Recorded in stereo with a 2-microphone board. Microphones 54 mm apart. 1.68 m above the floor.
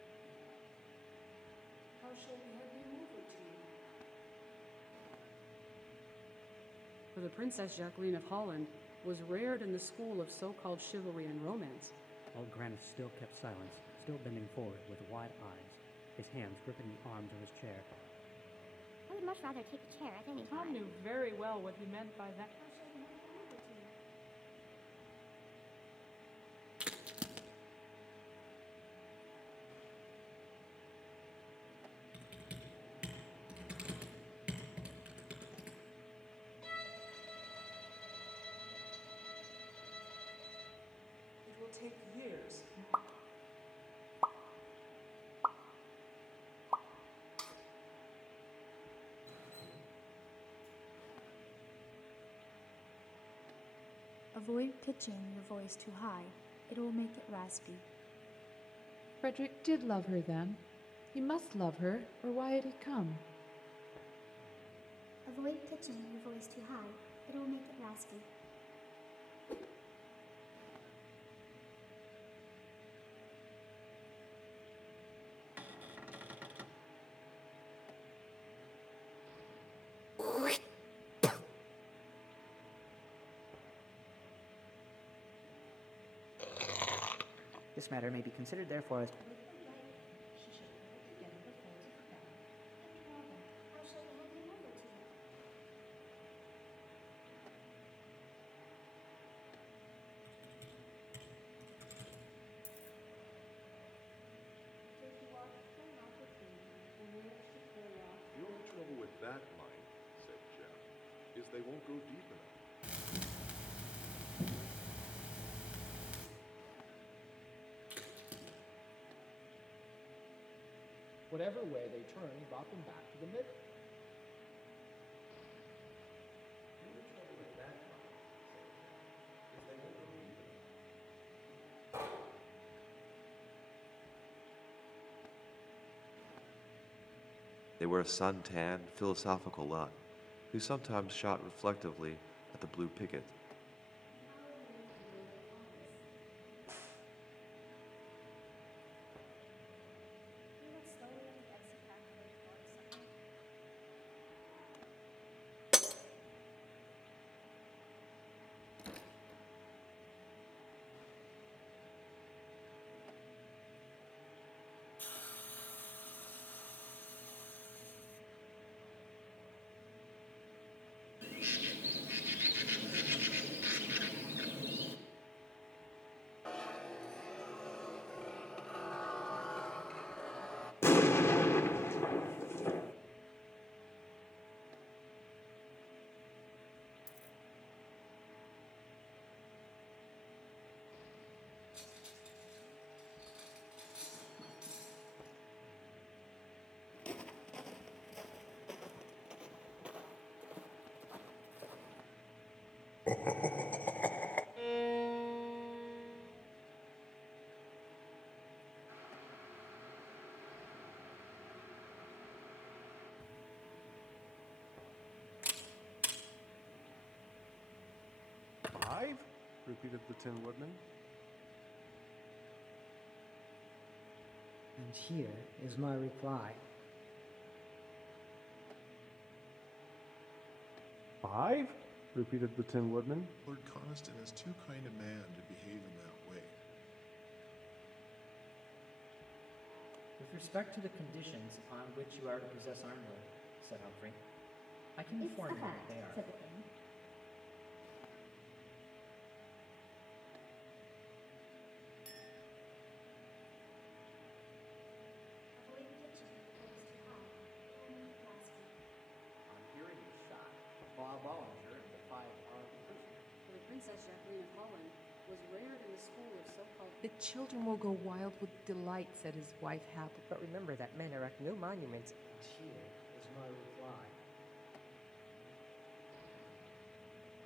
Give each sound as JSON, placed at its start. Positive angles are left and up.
{"t": 2.0, "sound": "a woman speaking", "side_deg": -35, "distance_m": 4.5}
{"t": 7.2, "sound": "a woman speaking", "side_deg": -40, "distance_m": 1.0}
{"t": 12.3, "sound": "a man speaking", "side_deg": 50, "distance_m": 0.6}
{"t": 19.1, "sound": "a woman speaking", "side_deg": -30, "distance_m": 0.6}
{"t": 20.4, "sound": "a woman speaking", "side_deg": -30, "distance_m": 1.4}
{"t": 22.6, "sound": "a woman speaking", "side_deg": -60, "distance_m": 2.0}
{"t": 26.8, "sound": "a crack", "side_deg": -20, "distance_m": 1.9}
{"t": 32.1, "sound": "typing on a keyboard", "side_deg": -20, "distance_m": 5.5}
{"t": 36.6, "sound": "a violin", "side_deg": 15, "distance_m": 1.4}
{"t": 41.5, "sound": "a woman speaking", "side_deg": -65, "distance_m": 6.0}
{"t": 42.9, "sound": "a pop", "side_deg": -35, "distance_m": 0.7}
{"t": 47.4, "sound": "a snare drum", "side_deg": 15, "distance_m": 3.0}
{"t": 49.3, "sound": "dripping", "side_deg": -60, "distance_m": 9.5}
{"t": 54.3, "sound": "a woman speaking", "side_deg": 50, "distance_m": 0.9}
{"t": 59.2, "sound": "a woman speaking", "side_deg": 20, "distance_m": 0.7}
{"t": 65.2, "sound": "a woman speaking", "side_deg": -75, "distance_m": 3.5}
{"t": 69.5, "sound": "a whoosh", "side_deg": 35, "distance_m": 1.2}
{"t": 75.6, "sound": "a cupboard door", "side_deg": -35, "distance_m": 1.2}
{"t": 80.2, "sound": "throat clearing", "side_deg": 10, "distance_m": 0.5}
{"t": 86.4, "sound": "chewing", "side_deg": 35, "distance_m": 0.7}
{"t": 87.8, "sound": "a man speaking", "side_deg": -70, "distance_m": 1.0}
{"t": 89.2, "sound": "a woman speaking", "side_deg": -20, "distance_m": 9.5}
{"t": 93.7, "sound": "a woman speaking", "side_deg": -25, "distance_m": 7.0}
{"t": 100.2, "sound": "typing on a keyboard", "side_deg": -70, "distance_m": 7.5}
{"t": 102.7, "sound": "a dropped coin", "side_deg": -45, "distance_m": 3.5}
{"t": 105.0, "sound": "a woman speaking", "side_deg": -60, "distance_m": 4.0}
{"t": 108.3, "sound": "a man speaking", "side_deg": 30, "distance_m": 1.4}
{"t": 112.8, "sound": "a thud", "side_deg": -20, "distance_m": 4.5}
{"t": 117.9, "sound": "a crack", "side_deg": -30, "distance_m": 5.5}
{"t": 121.3, "sound": "a man speaking", "side_deg": -10, "distance_m": 1.1}
{"t": 126.8, "sound": "a man speaking", "side_deg": -35, "distance_m": 7.5}
{"t": 131.9, "sound": "knocking", "side_deg": -75, "distance_m": 7.5}
{"t": 137.8, "sound": "a man speaking", "side_deg": 10, "distance_m": 0.7}
{"t": 144.1, "sound": "a woman speaking", "side_deg": -65, "distance_m": 10.0}
{"t": 146.7, "sound": "a crack", "side_deg": -50, "distance_m": 1.7}
{"t": 150.6, "sound": "a woman speaking", "side_deg": -60, "distance_m": 5.0}
{"t": 152.9, "sound": "a snare drum", "side_deg": -20, "distance_m": 1.7}
{"t": 155.7, "sound": "breaking glass", "side_deg": -5, "distance_m": 1.1}
{"t": 158.8, "sound": "tearing paper", "side_deg": 25, "distance_m": 3.5}
{"t": 165.0, "sound": "a hiss", "side_deg": 35, "distance_m": 0.9}
{"t": 171.2, "sound": "a bird", "side_deg": -55, "distance_m": 2.5}
{"t": 176.4, "sound": "a zipper", "side_deg": 10, "distance_m": 1.1}
{"t": 180.8, "sound": "an explosion", "side_deg": 55, "distance_m": 1.2}
{"t": 187.1, "sound": "a dropped coin", "side_deg": -5, "distance_m": 3.0}
{"t": 191.7, "sound": "cutlery clinking", "side_deg": -15, "distance_m": 8.5}
{"t": 196.9, "sound": "footsteps", "side_deg": 25, "distance_m": 1.8}
{"t": 203.1, "sound": "laughter", "side_deg": 35, "distance_m": 0.6}
{"t": 204.6, "sound": "a violin", "side_deg": 0, "distance_m": 3.0}
{"t": 208.9, "sound": "boiling", "side_deg": -55, "distance_m": 7.0}
{"t": 213.2, "sound": "a camera shutter", "side_deg": -40, "distance_m": 3.0}
{"t": 218.7, "sound": "a man speaking", "side_deg": -85, "distance_m": 0.8}
{"t": 224.8, "sound": "a man speaking", "side_deg": -30, "distance_m": 1.1}
{"t": 231.2, "sound": "a man speaking", "side_deg": -75, "distance_m": 0.6}
{"t": 233.5, "sound": "a man speaking", "side_deg": -10, "distance_m": 1.2}
{"t": 240.2, "sound": "a man speaking", "side_deg": -45, "distance_m": 2.5}
{"t": 245.2, "sound": "a woman speaking", "side_deg": -70, "distance_m": 2.5}
{"t": 252.1, "sound": "a clink", "side_deg": -5, "distance_m": 9.5}
{"t": 255.5, "sound": "a woman speaking", "side_deg": -20, "distance_m": 8.5}
{"t": 259.5, "sound": "a man speaking", "side_deg": -55, "distance_m": 4.0}
{"t": 263.5, "sound": "a woman speaking", "side_deg": -80, "distance_m": 3.0}
{"t": 267.0, "sound": "a woman speaking", "side_deg": -20, "distance_m": 0.8}
{"t": 270.3, "sound": "a man speaking", "side_deg": -60, "distance_m": 0.6}
{"t": 272.2, "sound": "a man speaking", "side_deg": 10, "distance_m": 3.5}